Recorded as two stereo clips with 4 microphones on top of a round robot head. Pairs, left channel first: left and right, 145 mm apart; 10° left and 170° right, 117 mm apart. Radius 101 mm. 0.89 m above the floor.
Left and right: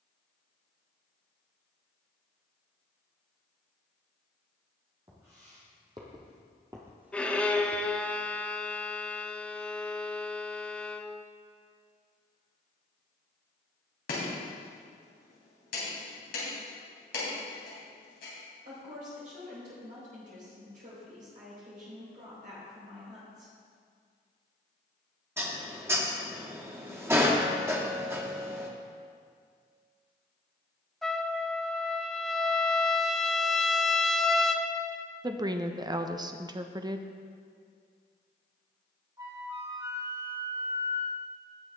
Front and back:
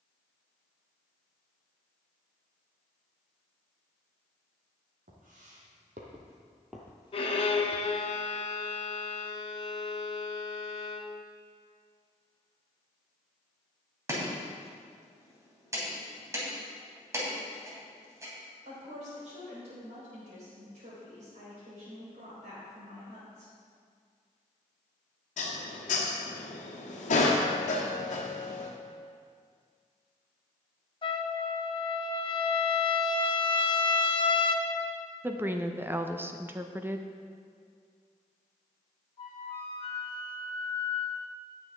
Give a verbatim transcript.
Of course, the children took much interest in the trophies I occasionally brought back from my hunts. Sabrina the eldest interpreted.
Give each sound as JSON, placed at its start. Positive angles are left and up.
{"t": 5.1, "sound": "footsteps", "azimuth_deg": -160, "distance_m": 2.5}
{"t": 7.1, "sound": "a violin", "azimuth_deg": 10, "distance_m": 1.2}
{"t": 14.1, "sound": "chopping", "azimuth_deg": 125, "distance_m": 3.0}
{"t": 18.6, "sound": "a woman speaking", "azimuth_deg": -135, "distance_m": 4.0}
{"t": 25.4, "sound": "dishes clattering", "azimuth_deg": -15, "distance_m": 1.4}
{"t": 31.0, "sound": "a trumpet", "azimuth_deg": 0, "distance_m": 0.8}
{"t": 35.2, "sound": "a woman speaking", "azimuth_deg": -115, "distance_m": 0.6}
{"t": 39.2, "sound": "a flute", "azimuth_deg": -30, "distance_m": 1.7}